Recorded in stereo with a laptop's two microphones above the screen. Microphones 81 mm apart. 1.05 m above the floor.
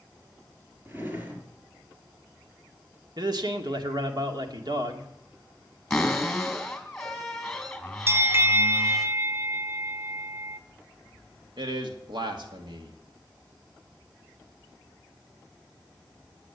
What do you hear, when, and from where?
0.8 s a drawer: 25° right (ahead or behind), 4.5 m
3.2 s a man speaking: 60° right (ahead or behind), 2.5 m
5.9 s a cupboard door: 5° left (ahead or behind), 4 m
8.1 s a bell: 30° right (ahead or behind), 0.6 m
11.6 s a man speaking: 70° right (ahead or behind), 2 m